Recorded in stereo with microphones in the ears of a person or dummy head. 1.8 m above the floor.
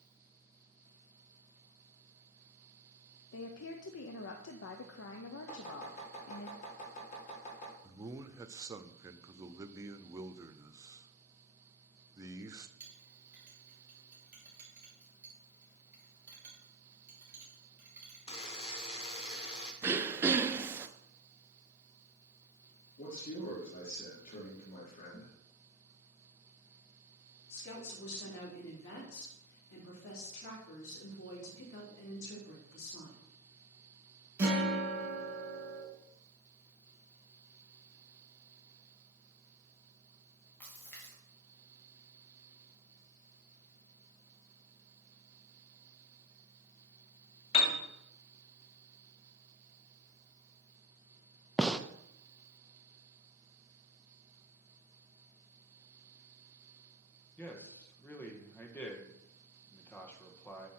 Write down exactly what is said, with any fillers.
They appeared to be interrupted by the crying of Archibald, and it... The moon had sunk into the Libyan wilderness. The east... What's yours? I said, turning to my friend. Scouts were sent out in advance, and professed trackers employed to pick up and interpret the sign. Yes, really, I did, Natasha replied.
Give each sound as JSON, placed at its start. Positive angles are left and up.
{"t": 3.3, "sound": "a woman speaking", "side_deg": 70, "distance_m": 0.8}
{"t": 5.5, "sound": "chopping", "side_deg": 45, "distance_m": 3.5}
{"t": 7.8, "sound": "a man speaking", "side_deg": -20, "distance_m": 0.6}
{"t": 12.8, "sound": "a clink", "side_deg": -10, "distance_m": 3.0}
{"t": 18.3, "sound": "a buzzer", "side_deg": 30, "distance_m": 1.0}
{"t": 19.8, "sound": "throat clearing", "side_deg": -15, "distance_m": 0.6}
{"t": 23.0, "sound": "a man speaking", "side_deg": 50, "distance_m": 4.0}
{"t": 27.5, "sound": "a woman speaking", "side_deg": 75, "distance_m": 3.5}
{"t": 34.4, "sound": "a guitar", "side_deg": -10, "distance_m": 4.0}
{"t": 40.6, "sound": "a splash", "side_deg": 10, "distance_m": 2.5}
{"t": 47.5, "sound": "a piano", "side_deg": 35, "distance_m": 1.9}
{"t": 51.6, "sound": "a gunshot", "side_deg": 5, "distance_m": 0.5}
{"t": 57.4, "sound": "a man speaking", "side_deg": 10, "distance_m": 1.5}